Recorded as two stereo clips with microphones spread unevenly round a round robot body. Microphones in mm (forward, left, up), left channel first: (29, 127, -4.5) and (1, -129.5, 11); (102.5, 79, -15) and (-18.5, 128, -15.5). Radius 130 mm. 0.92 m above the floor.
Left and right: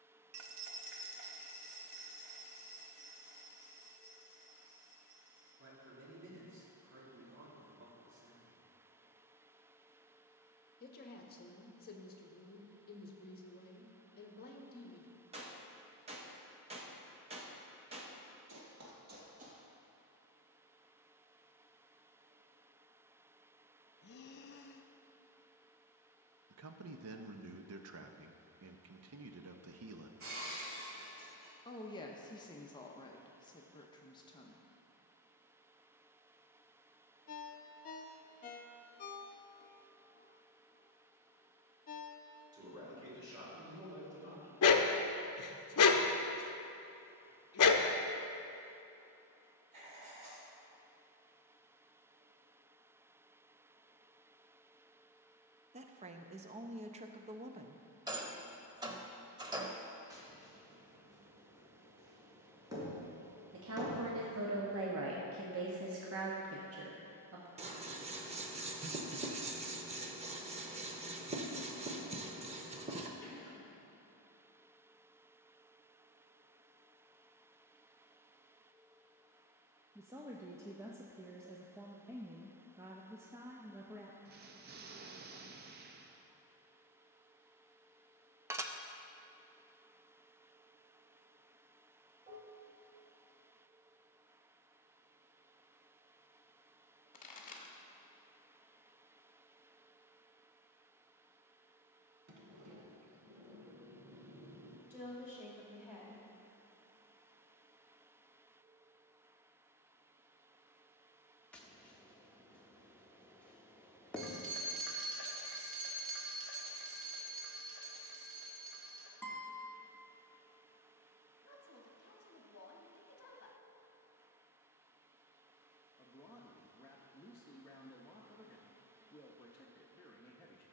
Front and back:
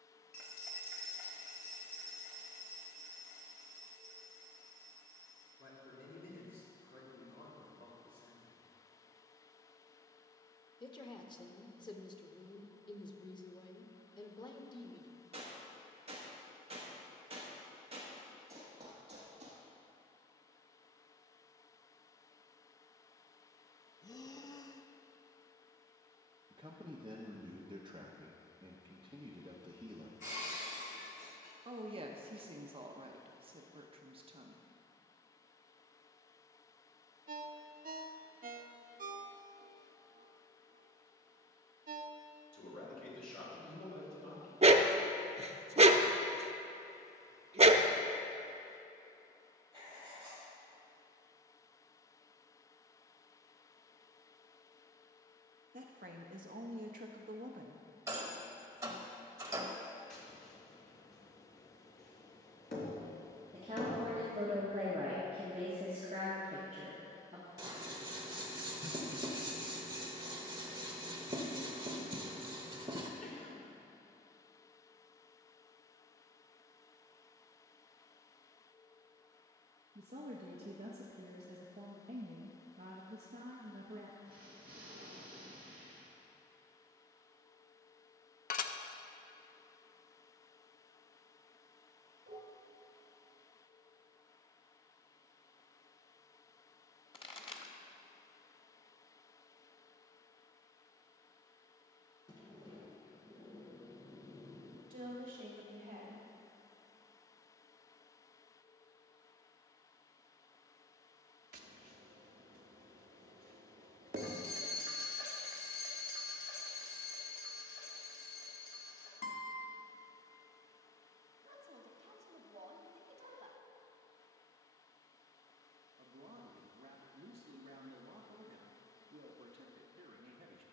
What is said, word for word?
But for many minutes, hardly an audible thought was sounded. "Get your hat, Sam," said Mister Wood, in his breezy way, "and blame Dewey." The company then renewed their trapping and continued it up the Gila. "Oh, yes, he sings all right," said Bertram's tongue. To eradicate the shocking evil left unoccupied. That frame is only a trick of the woman. The California photo playwright conveys this crowd picture. The solar deity thus appears as a form of Anu, god of the sky and upper atmosphere. Still the shape of the head. Council's a counting of one, you think it over. A broadleaf wrapped loosely round the lock organ will protect it during a heavy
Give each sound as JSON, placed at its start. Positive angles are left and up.
{"t": 0.3, "sound": "keys jangling", "azimuth_deg": -60, "distance_m": 0.7}
{"t": 5.6, "sound": "a man speaking", "azimuth_deg": -55, "distance_m": 2.5}
{"t": 10.8, "sound": "a woman speaking", "azimuth_deg": 35, "distance_m": 1.3}
{"t": 15.3, "sound": "a gunshot", "azimuth_deg": -160, "distance_m": 1.1}
{"t": 18.5, "sound": "running footsteps", "azimuth_deg": -130, "distance_m": 1.9}
{"t": 24.0, "sound": "breathing", "azimuth_deg": 40, "distance_m": 0.5}
{"t": 26.5, "sound": "a man speaking", "azimuth_deg": -130, "distance_m": 0.7}
{"t": 30.2, "sound": "breaking glass", "azimuth_deg": -60, "distance_m": 3.0}
{"t": 31.6, "sound": "a woman speaking", "azimuth_deg": 145, "distance_m": 0.6}
{"t": 37.3, "sound": "a ringtone", "azimuth_deg": 145, "distance_m": 0.6}
{"t": 42.5, "sound": "a man speaking", "azimuth_deg": -20, "distance_m": 3.5}
{"t": 44.6, "sound": "a dog barking", "azimuth_deg": 120, "distance_m": 0.7}
{"t": 49.7, "sound": "writing", "azimuth_deg": -105, "distance_m": 3.5}
{"t": 55.7, "sound": "a woman speaking", "azimuth_deg": -165, "distance_m": 0.6}
{"t": 58.1, "sound": "a rattle", "azimuth_deg": -155, "distance_m": 0.7}
{"t": 60.1, "sound": "tapping", "azimuth_deg": -20, "distance_m": 3.0}
{"t": 63.5, "sound": "a woman speaking", "azimuth_deg": -135, "distance_m": 1.0}
{"t": 67.6, "sound": "scissors", "azimuth_deg": -150, "distance_m": 0.7}
{"t": 73.2, "sound": "a cough", "azimuth_deg": 5, "distance_m": 3.0}
{"t": 80.0, "sound": "a woman speaking", "azimuth_deg": -175, "distance_m": 0.5}
{"t": 84.2, "sound": "an explosion", "azimuth_deg": -155, "distance_m": 0.5}
{"t": 88.5, "sound": "dishes clattering", "azimuth_deg": -15, "distance_m": 0.5}
{"t": 92.3, "sound": "dishes clattering", "azimuth_deg": -165, "distance_m": 3.0}
{"t": 97.1, "sound": "a pop", "azimuth_deg": 25, "distance_m": 1.3}
{"t": 102.3, "sound": "a sliding door", "azimuth_deg": -90, "distance_m": 1.6}
{"t": 104.9, "sound": "a woman speaking", "azimuth_deg": 180, "distance_m": 2.0}
{"t": 111.5, "sound": "tapping", "azimuth_deg": 170, "distance_m": 0.8}
{"t": 114.2, "sound": "keys jangling", "azimuth_deg": -55, "distance_m": 1.4}
{"t": 119.2, "sound": "a guitar", "azimuth_deg": 0, "distance_m": 1.5}
{"t": 121.4, "sound": "a woman speaking", "azimuth_deg": 135, "distance_m": 1.0}
{"t": 126.0, "sound": "a man speaking", "azimuth_deg": 160, "distance_m": 0.8}